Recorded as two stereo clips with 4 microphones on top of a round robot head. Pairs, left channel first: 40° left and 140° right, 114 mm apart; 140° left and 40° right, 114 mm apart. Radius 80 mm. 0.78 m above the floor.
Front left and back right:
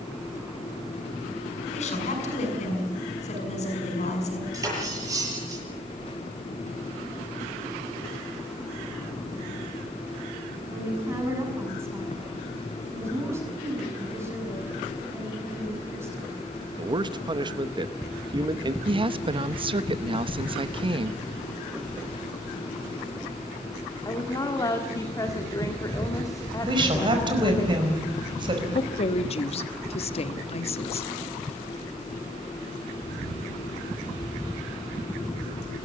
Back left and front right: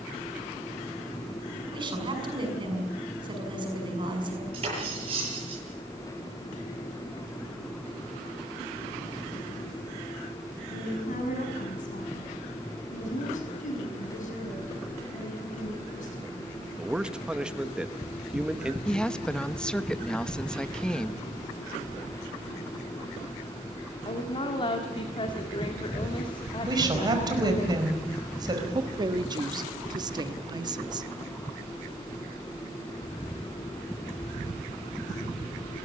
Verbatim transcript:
We shall have to whip him, said Elizabeth Eliza. The worst punishment that human... In he has been on circuit now since I came. I was not allowed to be present during her illness. We shall have to whip him, said Hope Fairy Juice to stain places.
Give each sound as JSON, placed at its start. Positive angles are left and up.
{"t": 1.7, "sound": "a woman speaking", "azimuth_deg": 10, "distance_m": 6.0}
{"t": 4.5, "sound": "cutlery clinking", "azimuth_deg": -80, "distance_m": 9.5}
{"t": 10.7, "sound": "a woman speaking", "azimuth_deg": 150, "distance_m": 7.0}
{"t": 16.8, "sound": "a man speaking", "azimuth_deg": -115, "distance_m": 1.2}
{"t": 18.9, "sound": "a woman speaking", "azimuth_deg": -135, "distance_m": 1.0}
{"t": 24.1, "sound": "a woman speaking", "azimuth_deg": 100, "distance_m": 2.0}
{"t": 26.7, "sound": "a woman speaking", "azimuth_deg": -95, "distance_m": 5.0}
{"t": 28.7, "sound": "a woman speaking", "azimuth_deg": 15, "distance_m": 1.3}